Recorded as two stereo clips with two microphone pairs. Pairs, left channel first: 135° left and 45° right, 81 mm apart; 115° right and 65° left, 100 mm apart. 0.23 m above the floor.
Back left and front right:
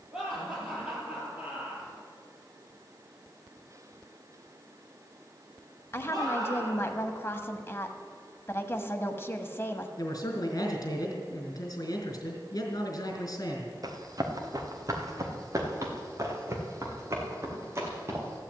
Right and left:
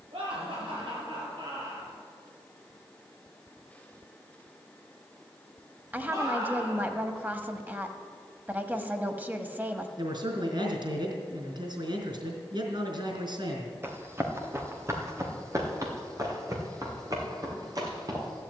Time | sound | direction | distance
0.1 | laughter | 35° left | 6.5 m
5.9 | a woman speaking | 115° left | 1.2 m
10.0 | a man speaking | 95° left | 3.5 m
13.8 | running footsteps | 5° right | 2.5 m